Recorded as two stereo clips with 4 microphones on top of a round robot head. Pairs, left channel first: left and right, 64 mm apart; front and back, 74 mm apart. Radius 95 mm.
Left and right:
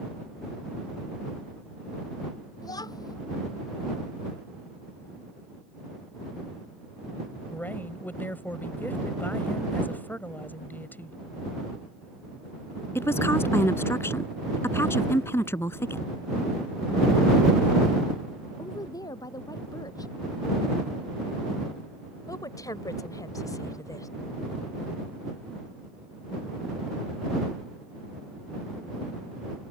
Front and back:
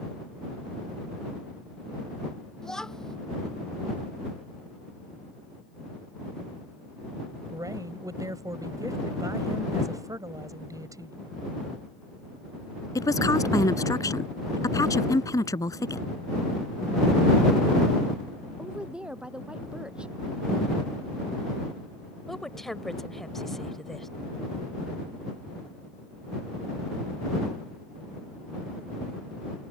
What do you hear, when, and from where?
2.6 s a child speaking: 80° left
7.5 s a woman speaking: 150° left
12.9 s a woman speaking: 40° left
18.6 s a woman speaking: 105° left
22.3 s a woman speaking: 85° left